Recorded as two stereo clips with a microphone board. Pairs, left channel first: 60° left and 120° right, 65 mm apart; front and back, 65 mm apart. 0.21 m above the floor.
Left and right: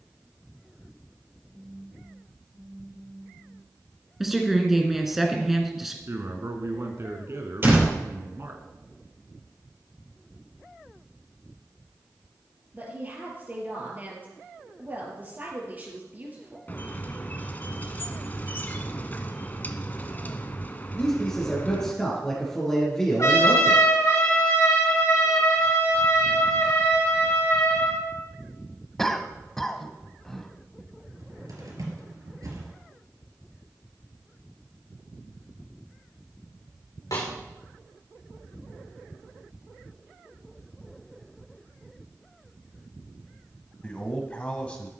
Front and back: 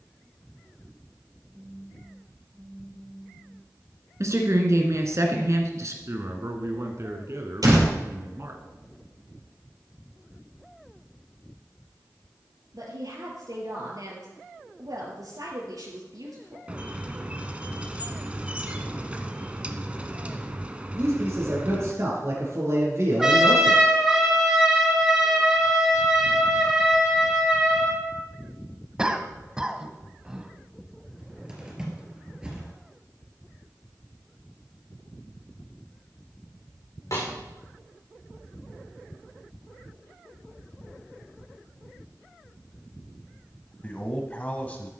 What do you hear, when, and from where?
1.5 s a phone buzzing: 125° left, 5 m
4.2 s a woman speaking: 155° left, 2.5 m
6.1 s a man speaking: 150° right, 1.9 m
7.6 s a door slam: 170° right, 4.5 m
12.7 s a woman speaking: straight behind, 4.5 m
16.7 s a squeak: 115° left, 1.0 m
20.9 s a man speaking: 145° left, 3.5 m
23.2 s a trumpet: 100° left, 5 m
29.0 s a cough: 135° left, 1.0 m
31.1 s a cupboard door: 105° right, 3.5 m
37.1 s a snare drum: 35° left, 4.5 m
43.8 s a man speaking: 20° left, 1.2 m